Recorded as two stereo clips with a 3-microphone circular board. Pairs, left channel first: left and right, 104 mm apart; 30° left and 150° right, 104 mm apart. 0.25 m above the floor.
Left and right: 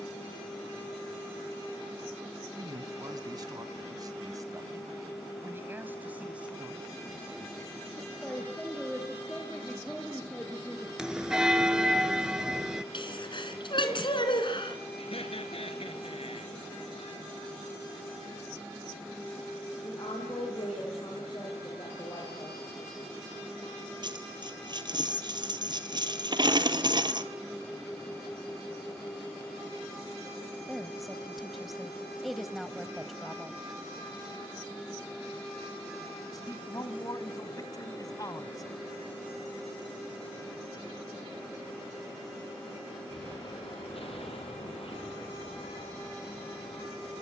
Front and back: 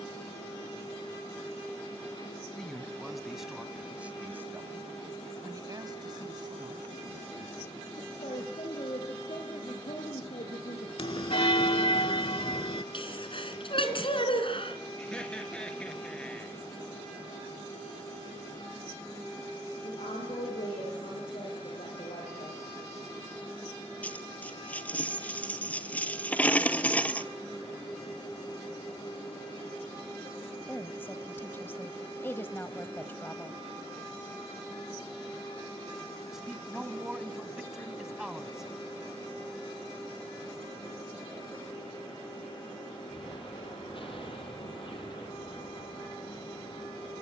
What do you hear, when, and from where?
2.6 s a man speaking: 55° right, 2 m; by 7.9 s straight behind, 2.5 m
8.0 s a woman speaking: 10° left, 3.5 m
11.0 s a bell: 10° right, 0.5 m
12.9 s a sneeze: 55° left, 3 m
15.0 s laughter: 110° left, 4 m
19.8 s a woman speaking: 40° left, 10 m
24.0 s a dropped coin: 45° right, 1.0 m
30.7 s a woman speaking: 5° right, 1.0 m
36.3 s a man speaking: 125° left, 1.7 m
43.1 s an explosion: 65° left, 5.5 m